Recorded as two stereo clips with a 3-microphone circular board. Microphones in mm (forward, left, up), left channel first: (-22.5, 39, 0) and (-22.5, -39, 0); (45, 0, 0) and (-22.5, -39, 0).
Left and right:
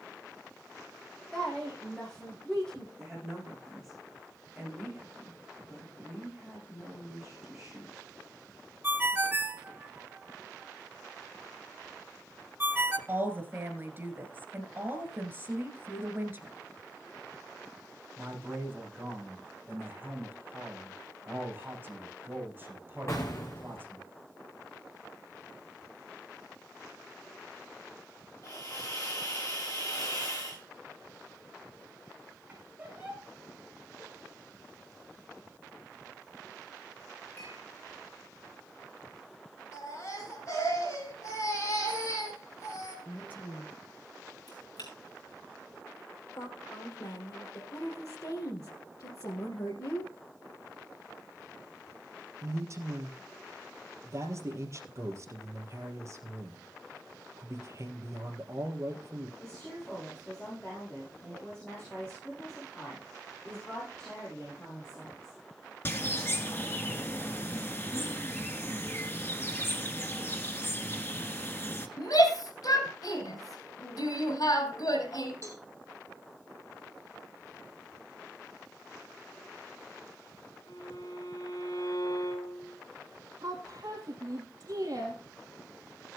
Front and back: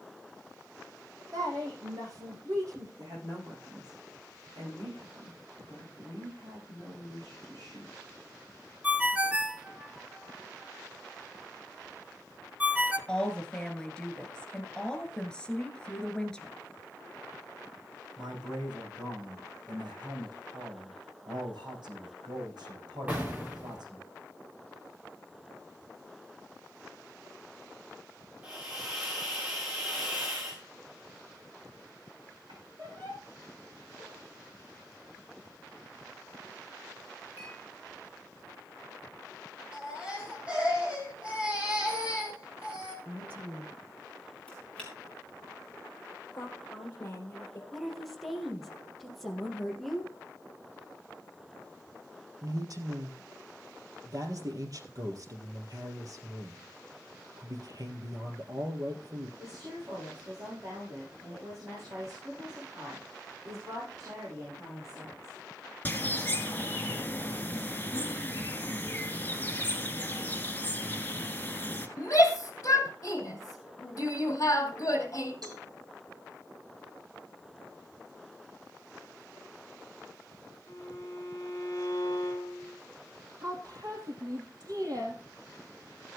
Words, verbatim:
That ain't nothing. We can. They have no weapons. And we have them. But we have no wish to shoot. All the family do this, and all of them sleep through the winter. My brave are gone, and the helmet hollow, all haughty gold shall part with the platinum. Man, what are these stains? Did someone hurt you? Mutiny. That is the ancient ghost of the nefarious moon, who became beyond all rightful. His cheerfulness was unbounded, and it was matched by his goodness of heart, his broad charity and common sense. Mister Enos, do you have good aim?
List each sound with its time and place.
1.3 s a woman speaking: 170° left, 5 m
3.0 s a woman speaking: straight behind, 8.5 m
8.8 s a ringtone: 100° right, 0.6 m
13.1 s a woman speaking: 45° right, 1.7 m
18.2 s a man speaking: 150° right, 5.5 m
23.1 s an explosion: 140° left, 2 m
28.4 s a hiss: 140° left, 6 m
32.5 s a squeak: 160° right, 6 m
37.4 s a clink: 155° left, 7.5 m
39.7 s a baby crying: 135° left, 4.5 m
43.0 s a man speaking: 150° left, 3.5 m
44.5 s a camera shutter: 105° left, 3.5 m
46.3 s a woman speaking: 80° left, 3.5 m
47.7 s a woman speaking: 120° left, 3.5 m
52.4 s a man speaking: 125° right, 2.5 m
59.4 s a woman speaking: 165° left, 7.5 m
65.8 s a bird: 70° left, 1.5 m
72.0 s a shout: 70° left, 3.5 m
75.4 s a cowbell: 130° right, 3.5 m
80.7 s a violin: 70° left, 4 m
83.4 s a woman speaking: 120° right, 3 m